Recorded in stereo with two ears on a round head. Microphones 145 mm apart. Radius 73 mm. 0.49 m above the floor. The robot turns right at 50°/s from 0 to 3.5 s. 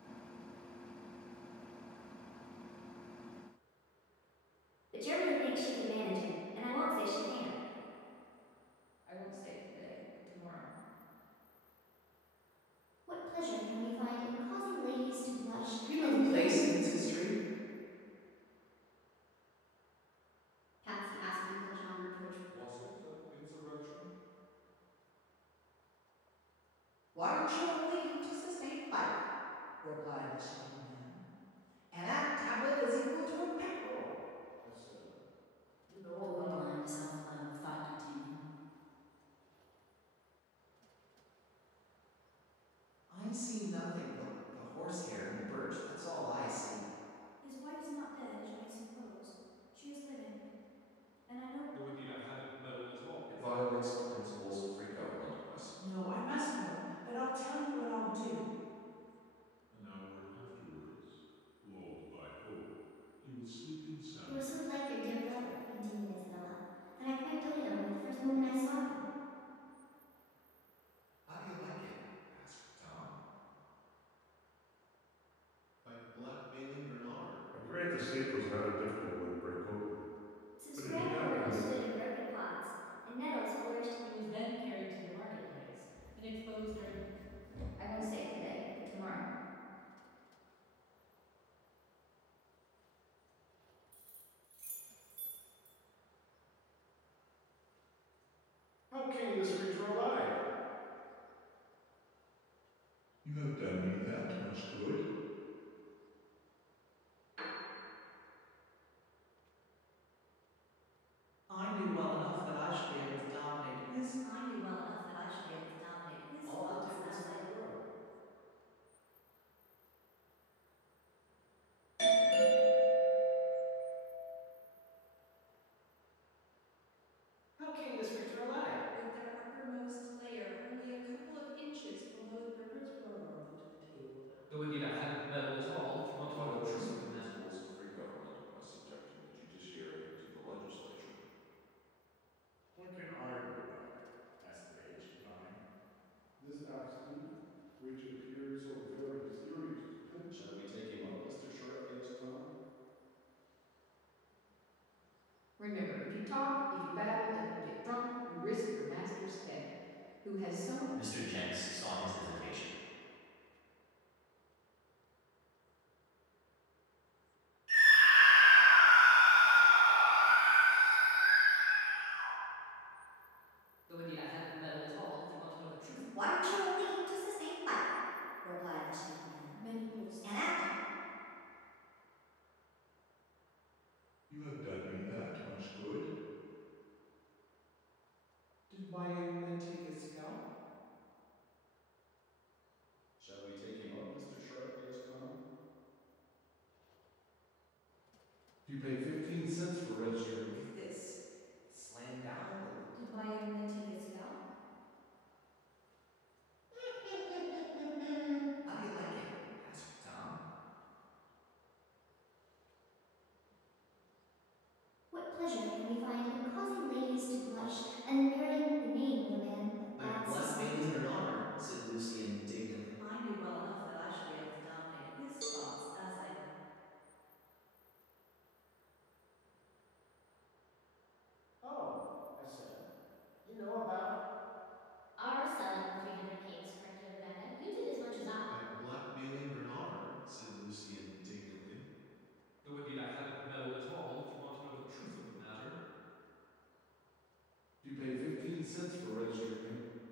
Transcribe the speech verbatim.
But Germany thinks she can manage him, and I won't say she can't. I won't say it today, but tomorrow. What pleasure can we find in causing ladies to blush? You know the place in its history. Patsy asked Uncle John reproachfully. Was it an insurrection? Weren't you only to sustain fire? Replied the shaggy man. And that tablet is equal to a pectoral. I said, you know, oh, blind self-love, thought D'Artagnan. I see nothing but the horsehair and the birch. That's all I see. His wife is not dead, as you may suppose. She is living. And I know... Do we need a habit metal as well? Violates the principles of free government, Wes. No, I must know, but I'll tell you what I'll do. An hour afterwards, lulled by hope, he was sleeping sound. He was so like your dear brother, continued Isabella, and I quite doted on him the first moment I saw him. How do you like it? Asked Tom. By blackmailing Bernard. I'm afraid the sleep was rather difficult when it broke open. Since Grandfather stood in broken pots, and nettles flourished, he was then carried to the marketplace and exposed during... I won't say it today, but tomorrow. How came this creature alive? You have done me that much good. I knew well enough that I should be able to dominate his. I knew well enough that I should be able to dominate his. All the difference in the world. How came this creature alive? With their uppermost layer only a couple of inches below the river's bottom. Do we need a habit metal at all? What are the principles of free government by subjecting the judiciary to the legislature? What can I do about it? Asked the page, nodding. This absolute, which appears so very mysterious. Shall we take him up, Mister Sheriff? Asked Tom. Remember, if you talk, if you babble, if you get drunk, you risk your master's head, who has so... Mister Jenks saw his hesitation. Why don't you only to sustain fire? Replied the shaggy man. Many moves. And after. You have done me that much good. Did my young man take his scalp? Shall we take him up, Mister Sharp? Asked Tom. You pay fifteen cents for registering. Look at this. Slam down. Did my young man take his scalp? And inheriting the name of a man that bless me with your honor, said Lucy indignantly. I knew well enough that I should be able to dominate his thoughts as I did. Oh, I said, you know about our selling three hundred cakes for King Bennett. You did as much as I. By blackmailing Bernard, said Lucy indignantly. There would be a habit metal at all if you want to know the truth of the matter. You pay fifteen cents for registering him.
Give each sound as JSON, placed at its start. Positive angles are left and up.
{"t": 4.9, "sound": "a woman speaking", "side_deg": 30, "distance_m": 0.8}
{"t": 9.1, "sound": "a woman speaking", "side_deg": 45, "distance_m": 1.2}
{"t": 13.1, "sound": "a woman speaking", "side_deg": -20, "distance_m": 1.6}
{"t": 15.9, "sound": "a woman speaking", "side_deg": -5, "distance_m": 1.5}
{"t": 20.8, "sound": "a woman speaking", "side_deg": 35, "distance_m": 1.0}
{"t": 22.5, "sound": "a man speaking", "side_deg": -10, "distance_m": 0.7}
{"t": 27.1, "sound": "a woman speaking", "side_deg": -30, "distance_m": 1.2}
{"t": 33.8, "sound": "a man speaking", "side_deg": 20, "distance_m": 1.6}
{"t": 36.2, "sound": "a woman speaking", "side_deg": 20, "distance_m": 0.7}
{"t": 43.1, "sound": "a man speaking", "side_deg": 40, "distance_m": 1.0}
{"t": 47.4, "sound": "a woman speaking", "side_deg": 30, "distance_m": 0.9}
{"t": 51.7, "sound": "a man speaking", "side_deg": -5, "distance_m": 0.9}
{"t": 53.3, "sound": "a man speaking", "side_deg": -20, "distance_m": 1.6}
{"t": 55.8, "sound": "a woman speaking", "side_deg": 10, "distance_m": 0.9}
{"t": 59.7, "sound": "a man speaking", "side_deg": -45, "distance_m": 1.9}
{"t": 64.3, "sound": "a woman speaking", "side_deg": -45, "distance_m": 1.2}
{"t": 71.3, "sound": "a man speaking", "side_deg": -55, "distance_m": 1.8}
{"t": 75.8, "sound": "a man speaking", "side_deg": -60, "distance_m": 1.9}
{"t": 77.5, "sound": "a man speaking", "side_deg": 10, "distance_m": 0.7}
{"t": 80.6, "sound": "a woman speaking", "side_deg": -20, "distance_m": 0.8}
{"t": 84.0, "sound": "a man speaking", "side_deg": -5, "distance_m": 1.1}
{"t": 86.0, "sound": "running footsteps", "side_deg": -5, "distance_m": 0.6}
{"t": 87.8, "sound": "a woman speaking", "side_deg": -20, "distance_m": 1.6}
{"t": 93.9, "sound": "keys jangling", "side_deg": -60, "distance_m": 0.7}
{"t": 98.9, "sound": "a man speaking", "side_deg": 10, "distance_m": 0.8}
{"t": 103.2, "sound": "a man speaking", "side_deg": -50, "distance_m": 1.5}
{"t": 107.4, "sound": "a piano", "side_deg": -55, "distance_m": 0.9}
{"t": 111.5, "sound": "a woman speaking", "side_deg": -35, "distance_m": 0.9}
{"t": 114.2, "sound": "a woman speaking", "side_deg": 10, "distance_m": 0.7}
{"t": 116.5, "sound": "a man speaking", "side_deg": 25, "distance_m": 0.9}
{"t": 122.0, "sound": "a doorbell", "side_deg": 20, "distance_m": 1.1}
{"t": 127.6, "sound": "a man speaking", "side_deg": 60, "distance_m": 1.4}
{"t": 128.9, "sound": "a woman speaking", "side_deg": -30, "distance_m": 0.7}
{"t": 132.5, "sound": "a woman speaking", "side_deg": 5, "distance_m": 1.8}
{"t": 134.5, "sound": "a man speaking", "side_deg": -35, "distance_m": 1.6}
{"t": 136.2, "sound": "a man speaking", "side_deg": -10, "distance_m": 1.1}
{"t": 142.8, "sound": "a man speaking", "side_deg": -25, "distance_m": 1.3}
{"t": 146.4, "sound": "a man speaking", "side_deg": -40, "distance_m": 1.9}
{"t": 150.3, "sound": "a man speaking", "side_deg": -30, "distance_m": 0.7}
{"t": 155.6, "sound": "a woman speaking", "side_deg": -20, "distance_m": 0.8}
{"t": 160.9, "sound": "a man speaking", "side_deg": 0, "distance_m": 1.5}
{"t": 167.7, "sound": "a scream", "side_deg": -45, "distance_m": 1.4}
{"t": 173.9, "sound": "a man speaking", "side_deg": -20, "distance_m": 0.9}
{"t": 176.2, "sound": "a woman speaking", "side_deg": -35, "distance_m": 0.9}
{"t": 179.6, "sound": "a woman speaking", "side_deg": 0, "distance_m": 0.7}
{"t": 184.3, "sound": "a man speaking", "side_deg": -10, "distance_m": 1.6}
{"t": 188.7, "sound": "a woman speaking", "side_deg": -20, "distance_m": 1.2}
{"t": 193.2, "sound": "a man speaking", "side_deg": 20, "distance_m": 0.9}
{"t": 198.7, "sound": "a man speaking", "side_deg": -65, "distance_m": 2.0}
{"t": 200.5, "sound": "a man speaking", "side_deg": 10, "distance_m": 0.8}
{"t": 202.9, "sound": "a woman speaking", "side_deg": 20, "distance_m": 1.3}
{"t": 206.7, "sound": "laughter", "side_deg": -50, "distance_m": 1.2}
{"t": 208.7, "sound": "a man speaking", "side_deg": -30, "distance_m": 1.0}
{"t": 215.1, "sound": "a woman speaking", "side_deg": -10, "distance_m": 0.9}
{"t": 220.0, "sound": "a man speaking", "side_deg": -45, "distance_m": 1.9}
{"t": 223.0, "sound": "a woman speaking", "side_deg": -20, "distance_m": 0.7}
{"t": 225.4, "sound": "a cowbell", "side_deg": -30, "distance_m": 0.9}
{"t": 231.6, "sound": "a man speaking", "side_deg": 30, "distance_m": 1.3}
{"t": 235.2, "sound": "a woman speaking", "side_deg": 30, "distance_m": 1.3}
{"t": 238.5, "sound": "a man speaking", "side_deg": -50, "distance_m": 1.7}
{"t": 242.6, "sound": "a man speaking", "side_deg": -45, "distance_m": 1.8}
{"t": 247.8, "sound": "a man speaking", "side_deg": -50, "distance_m": 1.5}